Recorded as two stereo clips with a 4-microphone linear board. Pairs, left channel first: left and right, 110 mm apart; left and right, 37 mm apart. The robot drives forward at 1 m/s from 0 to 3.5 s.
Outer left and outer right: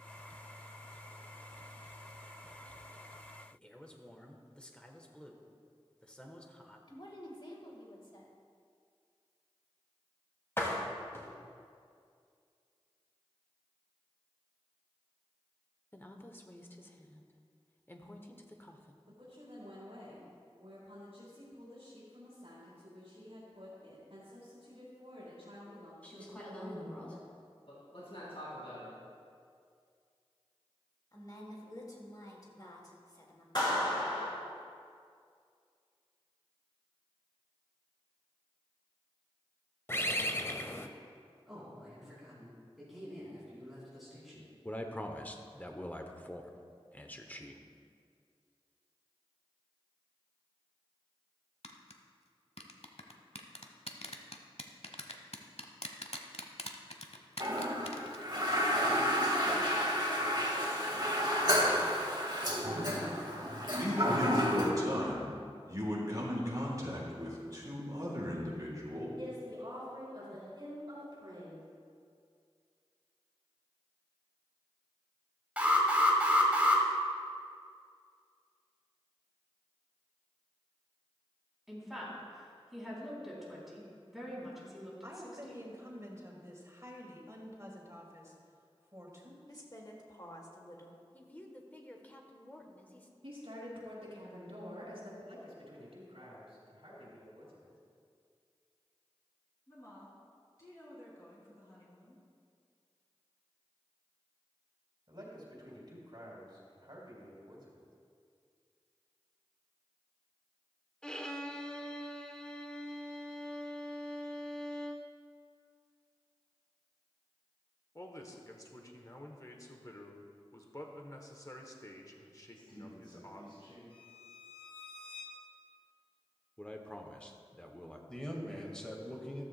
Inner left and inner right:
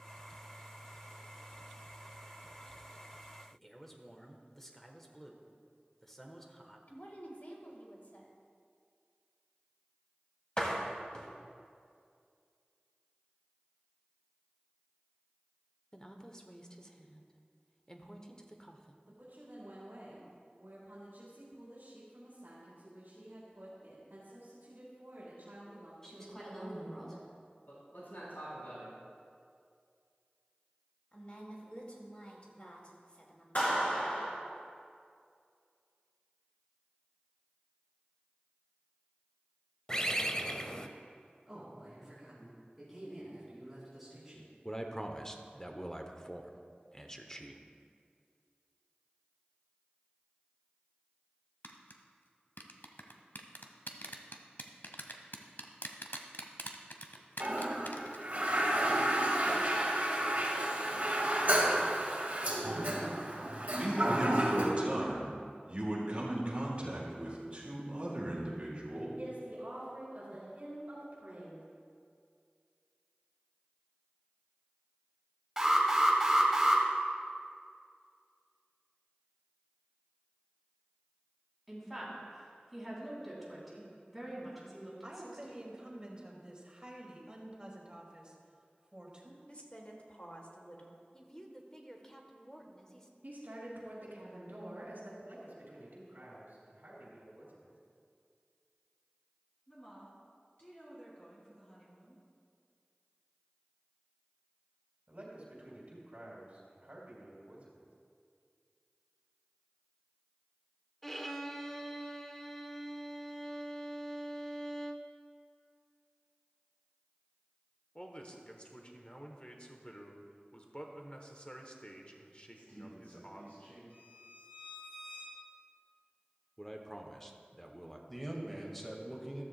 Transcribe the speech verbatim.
The air was warm, the sky was blue, the sun was hot. And what an example he would set. Then Athos raised his hand, and pointing to the coffin. The butcher then went away, whereupon the gypsy pulled a sheet from a sack into which he had put it, and substituted for it a child alone. She was quite alone in the world. But let's not talk about it. A man of little mind, that, said the man. Oh, I had forgotten. It came in after you left the station. What I promised, that will I perform, answered she. You would come in contact with two other individuals. It is the offering of a hymn of praise. In fact, he had looked at twenty, very much as he looked at sixteen. I have been the incumbent of this highly unpleasant office for two. Miss Bennet paused a little. He viewed the figure of Captain Wharton as he... He started toward the cabin door as the place between two crowds. Hardly equal, wasn't it? Mamma, do you know where they're going for the honeymoon? The likeness between the two crowds hardly be a coincidence. All this against which he now inveighed so bitterly was but a necessary stage in the shaking of his arms. What I promised, that will I. The young man sat looking at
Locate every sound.
3.5 s a man speaking: 10° left (ahead or behind), 1.2 m
6.9 s a woman speaking: 50° left (ahead or behind), 2.5 m
10.6 s a door slam: 25° left (ahead or behind), 2 m
15.9 s a woman speaking: 20° left (ahead or behind), 0.9 m
19.1 s a woman speaking: 70° right (ahead or behind), 3.5 m
26.0 s a woman speaking: 15° left (ahead or behind), 4.5 m
27.7 s a man speaking: 65° left (ahead or behind), 3 m
31.1 s a woman speaking: 35° left (ahead or behind), 2.5 m
33.5 s a clap: 45° left (ahead or behind), 5 m
39.9 s a bird: 25° left (ahead or behind), 0.6 m
41.5 s a man speaking: centre (ahead or behind), 4 m
44.6 s a man speaking: 15° left (ahead or behind), 0.8 m
51.6 s tapping: 75° left (ahead or behind), 0.9 m
57.4 s a toilet flushing: 45° right (ahead or behind), 2.0 m
63.8 s a man speaking: 35° right (ahead or behind), 3 m
69.2 s a woman speaking: 45° right (ahead or behind), 4 m
75.6 s an alarm: 15° right (ahead or behind), 1.9 m
81.7 s a woman speaking: 5° right (ahead or behind), 3.5 m
85.0 s a woman speaking: 30° right (ahead or behind), 2 m
89.5 s a woman speaking: 35° left (ahead or behind), 1.7 m
91.1 s a woman speaking: 15° left (ahead or behind), 1.1 m
93.2 s a woman speaking: 60° right (ahead or behind), 4 m
95.2 s a man speaking: 65° right (ahead or behind), 5 m
99.7 s a woman speaking: 30° left (ahead or behind), 3 m
105.1 s a man speaking: 45° right (ahead or behind), 2.5 m
111.0 s a violin: 10° left (ahead or behind), 0.7 m
118.0 s a man speaking: 30° left (ahead or behind), 1.0 m
122.5 s a man speaking: 55° left (ahead or behind), 3.5 m
123.9 s a violin: 65° left (ahead or behind), 3.5 m
126.6 s a man speaking: 10° left (ahead or behind), 0.9 m
128.1 s a man speaking: 5° left (ahead or behind), 1.8 m